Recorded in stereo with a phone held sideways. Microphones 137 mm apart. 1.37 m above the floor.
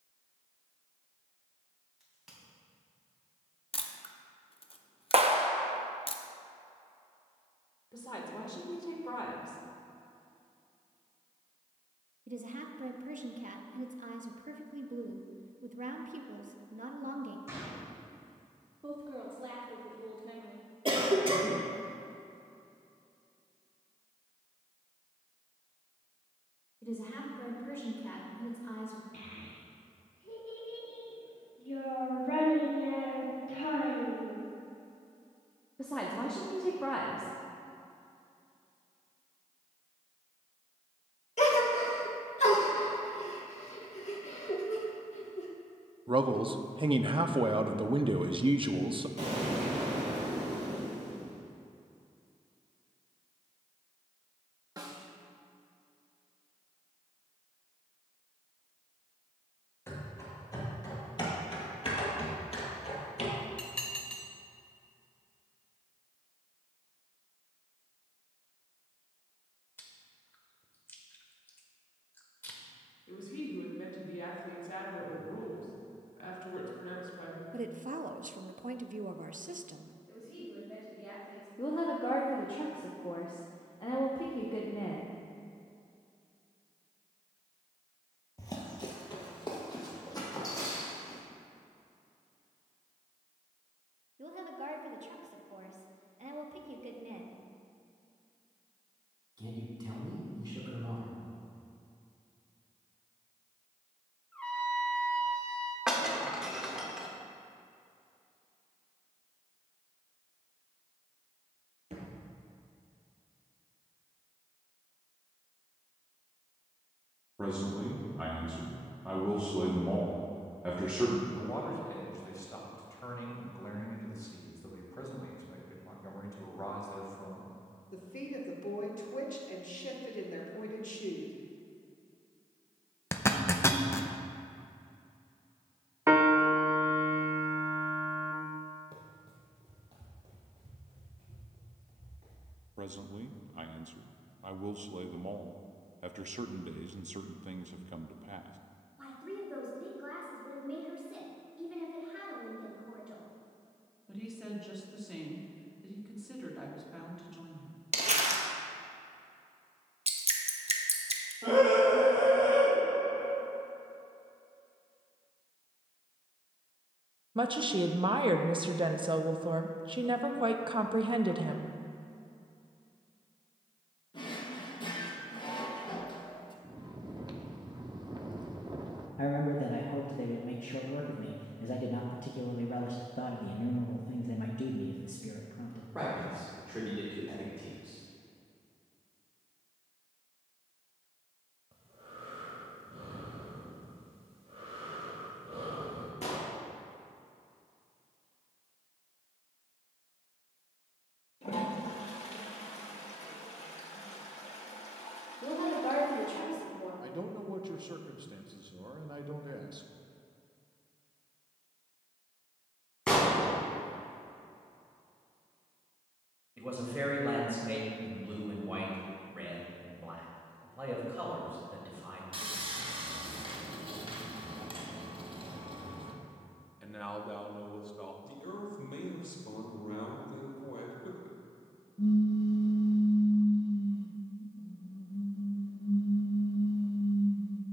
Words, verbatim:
Besides, why should we take bribes? It is a half-bred Persian cat, and its eyes are perfectly blue, with round pupils, not elongate. Both girls laughed over the old memory. It is a half-bred Persian cat, and its eyes are... You're running out of time. Besides, why should we take bribes? Ruggles, hanging halfway out of the window as usual. So it was he who invented the athlete's admirable rules, afterwards pronounced by... But it follows from the point of view of our system. It was he who invented the athlete's... You will have a guard for the trunks, of course, and I will pick you good men. You will have a guard for the trunks, of course, and I will pick you good men. Can't you tell me? He shook her arm. Presently, I answered, I will slay them all. After certain... The water's edge, they stopped, turning and glaring into the sea as though they presently expected Montgomery to arise therefrom. The feet of the boy twitched and shifted in their pointed shoes. Presently, I answered, I will slay them all. After certain days and certain things have come to pass. Why, three of those big glasses would have made her sick, even if it had only been cordial. But he said just the same that he considered I was bound to join him. Much as she admired Mister Dennis Oglethorpe, she never quite comprehended him. I remember that I hoped they would make short work of me, as I did not particularly relish the thought of the innumerable things they might do to me if the spirit prompted. Fragments attributed to Epictetus. We'll have a guard for the trunks of war. I don't know what your circumstances are, and I don't ask. It was a fairy landscape in blue and white, red and black, a play of colors that defied me. And now thou knowest not the earth may have spun round and quite quickly.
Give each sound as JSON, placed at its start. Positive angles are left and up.
{"t": 2.0, "sound": "a crack", "side_deg": -5, "distance_m": 3.5}
{"t": 3.7, "sound": "a camera shutter", "side_deg": 45, "distance_m": 0.7}
{"t": 5.1, "sound": "a clap", "side_deg": -50, "distance_m": 0.7}
{"t": 7.9, "sound": "a woman speaking", "side_deg": 30, "distance_m": 1.6}
{"t": 12.3, "sound": "a woman speaking", "side_deg": -75, "distance_m": 0.7}
{"t": 17.5, "sound": "a gunshot", "side_deg": -20, "distance_m": 3.0}
{"t": 18.8, "sound": "a woman speaking", "side_deg": -40, "distance_m": 1.0}
{"t": 20.9, "sound": "a cough", "side_deg": -40, "distance_m": 1.5}
{"t": 26.8, "sound": "a woman speaking", "side_deg": 20, "distance_m": 2.0}
{"t": 29.1, "sound": "a child speaking", "side_deg": 85, "distance_m": 2.5}
{"t": 35.8, "sound": "a woman speaking", "side_deg": 5, "distance_m": 0.9}
{"t": 41.4, "sound": "a gasp", "side_deg": 60, "distance_m": 1.3}
{"t": 46.1, "sound": "a man speaking", "side_deg": -40, "distance_m": 0.5}
{"t": 49.2, "sound": "an explosion", "side_deg": -60, "distance_m": 2.0}
{"t": 54.8, "sound": "a snare drum", "side_deg": -30, "distance_m": 0.9}
{"t": 59.9, "sound": "running footsteps", "side_deg": 20, "distance_m": 2.5}
{"t": 63.6, "sound": "dishes clattering", "side_deg": 10, "distance_m": 1.3}
{"t": 69.8, "sound": "chewing", "side_deg": 15, "distance_m": 1.2}
{"t": 73.1, "sound": "a woman speaking", "side_deg": 75, "distance_m": 2.0}
{"t": 77.5, "sound": "a woman speaking", "side_deg": -75, "distance_m": 0.5}
{"t": 80.1, "sound": "a woman speaking", "side_deg": -5, "distance_m": 3.0}
{"t": 81.6, "sound": "a woman speaking", "side_deg": 40, "distance_m": 0.8}
{"t": 88.4, "sound": "running footsteps", "side_deg": 25, "distance_m": 1.5}
{"t": 94.2, "sound": "a woman speaking", "side_deg": -60, "distance_m": 1.1}
{"t": 99.4, "sound": "a man speaking", "side_deg": -35, "distance_m": 3.0}
{"t": 104.3, "sound": "a trumpet", "side_deg": 10, "distance_m": 1.1}
{"t": 105.9, "sound": "breaking glass", "side_deg": -5, "distance_m": 1.4}
{"t": 111.9, "sound": "a thud", "side_deg": -65, "distance_m": 3.0}
{"t": 117.4, "sound": "a man speaking", "side_deg": -10, "distance_m": 1.1}
{"t": 121.3, "sound": "a man speaking", "side_deg": 25, "distance_m": 1.9}
{"t": 127.9, "sound": "a woman speaking", "side_deg": 70, "distance_m": 1.3}
{"t": 133.1, "sound": "a zipper", "side_deg": 20, "distance_m": 0.5}
{"t": 136.1, "sound": "a piano", "side_deg": -20, "distance_m": 1.1}
{"t": 138.9, "sound": "running footsteps", "side_deg": -30, "distance_m": 1.7}
{"t": 142.8, "sound": "a man speaking", "side_deg": -65, "distance_m": 0.5}
{"t": 149.0, "sound": "a woman speaking", "side_deg": -10, "distance_m": 2.5}
{"t": 154.1, "sound": "a woman speaking", "side_deg": 0, "distance_m": 1.6}
{"t": 157.9, "sound": "crumpling", "side_deg": -60, "distance_m": 1.0}
{"t": 160.1, "sound": "dripping", "side_deg": -50, "distance_m": 0.9}
{"t": 161.4, "sound": "a scream", "side_deg": -30, "distance_m": 3.0}
{"t": 167.3, "sound": "a woman speaking", "side_deg": -40, "distance_m": 0.6}
{"t": 174.1, "sound": "a drawer", "side_deg": 35, "distance_m": 0.8}
{"t": 176.6, "sound": "snoring", "side_deg": -35, "distance_m": 0.6}
{"t": 179.2, "sound": "a man speaking", "side_deg": 70, "distance_m": 0.7}
{"t": 185.9, "sound": "a man speaking", "side_deg": -15, "distance_m": 1.6}
{"t": 191.7, "sound": "breathing", "side_deg": -50, "distance_m": 1.8}
{"t": 196.2, "sound": "an explosion", "side_deg": 55, "distance_m": 1.4}
{"t": 201.4, "sound": "a toilet flushing", "side_deg": 55, "distance_m": 1.1}
{"t": 205.4, "sound": "a woman speaking", "side_deg": 70, "distance_m": 2.0}
{"t": 207.0, "sound": "a man speaking", "side_deg": -35, "distance_m": 0.8}
{"t": 213.1, "sound": "an explosion", "side_deg": 10, "distance_m": 3.5}
{"t": 216.6, "sound": "a man speaking", "side_deg": -15, "distance_m": 2.5}
{"t": 222.3, "sound": "sawing", "side_deg": -40, "distance_m": 0.9}
{"t": 226.8, "sound": "a man speaking", "side_deg": 5, "distance_m": 1.0}
{"t": 228.2, "sound": "a man speaking", "side_deg": 75, "distance_m": 1.5}
{"t": 232.0, "sound": "a pop", "side_deg": 30, "distance_m": 0.5}